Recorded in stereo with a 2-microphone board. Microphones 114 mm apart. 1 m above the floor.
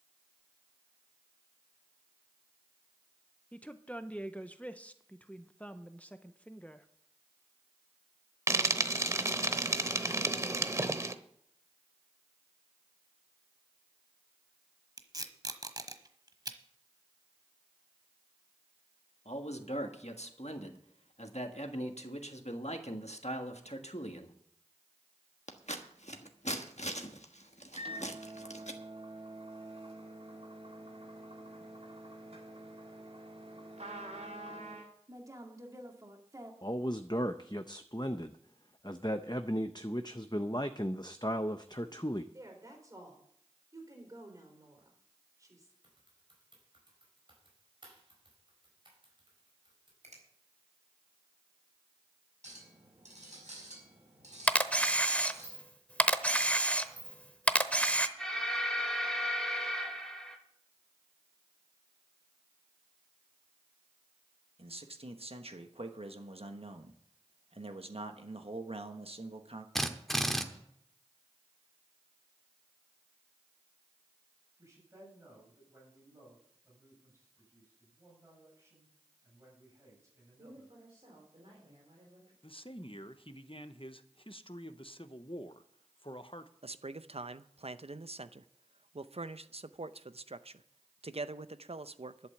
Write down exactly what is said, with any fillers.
He took Don Diego's wrist between thumb and second finger. All was dark yet splendid, as that ebony to which has been likened the style of Tertullian. Madame de Villefort fell. All was dark yet splendid, as that ebony to which has been likened the style of Tertullian. There, that's all. You can go now, Nora. She's... In the sixteenth century, Quakerism was unknown, and there was not in the whole realm a single con... We should then know that when we love, a movement is produced in one direction, and when we hate, in another. Even for herself, the nightmare might have left... The same year, he began his History of the Civil War, for a heart... A sprig of thyme, planted in the center, will furnish supports for the structure, together with a trellis work of...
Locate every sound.
3.5 s a woman speaking: 10° left (ahead or behind), 0.6 m
8.5 s frying: 25° right (ahead or behind), 0.8 m
15.0 s tape being pulled: 35° right (ahead or behind), 1.1 m
19.2 s a man speaking: 70° left (ahead or behind), 1.5 m
25.5 s scissors: 80° left, 1.3 m
27.7 s a microwave: 60° right (ahead or behind), 1.9 m
33.8 s a trumpet: 75° right (ahead or behind), 3 m
35.1 s a woman speaking: 30° right (ahead or behind), 1.9 m
36.6 s a man speaking: 40° left (ahead or behind), 0.5 m
42.3 s a woman speaking: 30° right (ahead or behind), 4 m
45.8 s typing on a keyboard: 45° right (ahead or behind), 5 m
50.0 s a finger snap: 80° right, 4.5 m
52.4 s a clink: 85° right, 5 m
54.5 s a camera shutter: 15° left (ahead or behind), 0.8 m
58.2 s an alarm: 5° left (ahead or behind), 1.7 m
64.6 s a man speaking: 55° right (ahead or behind), 1.3 m
69.8 s a drill: centre (ahead or behind), 1.0 m
74.6 s a man speaking: 25° right (ahead or behind), 6.5 m
80.4 s a woman speaking: 50° right (ahead or behind), 4 m
82.4 s a man speaking: 50° left (ahead or behind), 0.8 m
86.6 s a man speaking: 60° right (ahead or behind), 0.6 m